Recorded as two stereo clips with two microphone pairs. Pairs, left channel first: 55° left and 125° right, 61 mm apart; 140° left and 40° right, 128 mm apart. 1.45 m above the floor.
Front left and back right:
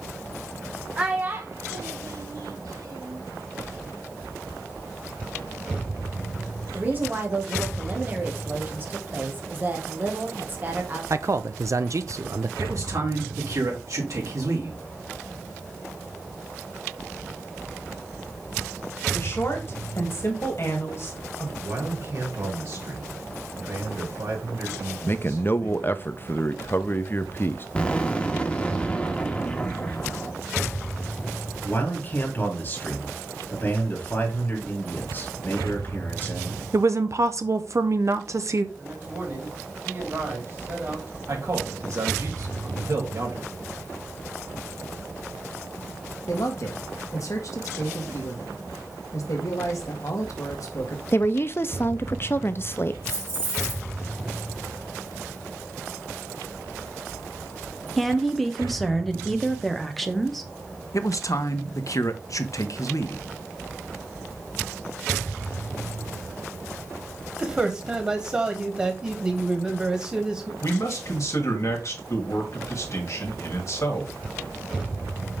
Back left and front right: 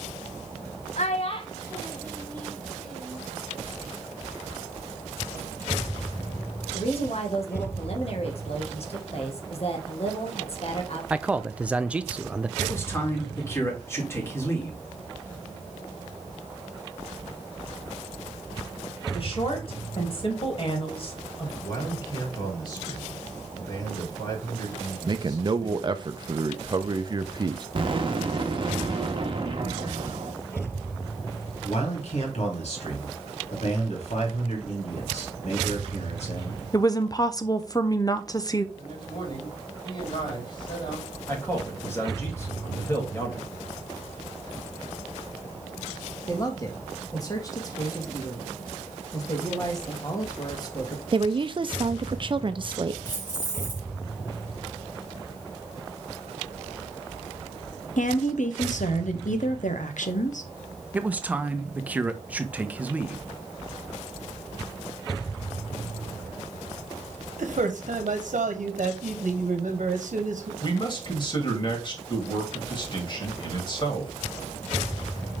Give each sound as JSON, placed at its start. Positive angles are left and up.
{"t": 1.0, "sound": "a child speaking", "azimuth_deg": 155, "distance_m": 0.5}
{"t": 6.7, "sound": "a woman speaking", "azimuth_deg": 175, "distance_m": 1.7}
{"t": 11.1, "sound": "a man speaking", "azimuth_deg": -125, "distance_m": 0.5}
{"t": 12.6, "sound": "a man speaking", "azimuth_deg": -150, "distance_m": 3.0}
{"t": 19.1, "sound": "a woman speaking", "azimuth_deg": 95, "distance_m": 2.5}
{"t": 21.6, "sound": "a man speaking", "azimuth_deg": -165, "distance_m": 4.0}
{"t": 25.1, "sound": "a man speaking", "azimuth_deg": 10, "distance_m": 0.6}
{"t": 27.8, "sound": "an explosion", "azimuth_deg": -10, "distance_m": 1.0}
{"t": 31.6, "sound": "a man speaking", "azimuth_deg": 110, "distance_m": 3.0}
{"t": 36.7, "sound": "a woman speaking", "azimuth_deg": -160, "distance_m": 0.7}
{"t": 38.8, "sound": "a man speaking", "azimuth_deg": -170, "distance_m": 4.5}
{"t": 41.3, "sound": "a man speaking", "azimuth_deg": -155, "distance_m": 3.0}
{"t": 46.3, "sound": "a man speaking", "azimuth_deg": 80, "distance_m": 1.7}
{"t": 51.1, "sound": "a woman speaking", "azimuth_deg": 5, "distance_m": 0.6}
{"t": 53.0, "sound": "keys jangling", "azimuth_deg": -165, "distance_m": 3.0}
{"t": 58.0, "sound": "a woman speaking", "azimuth_deg": 140, "distance_m": 1.1}
{"t": 60.9, "sound": "a man speaking", "azimuth_deg": 40, "distance_m": 0.8}
{"t": 67.4, "sound": "a man speaking", "azimuth_deg": -55, "distance_m": 1.1}
{"t": 70.6, "sound": "a man speaking", "azimuth_deg": 85, "distance_m": 2.5}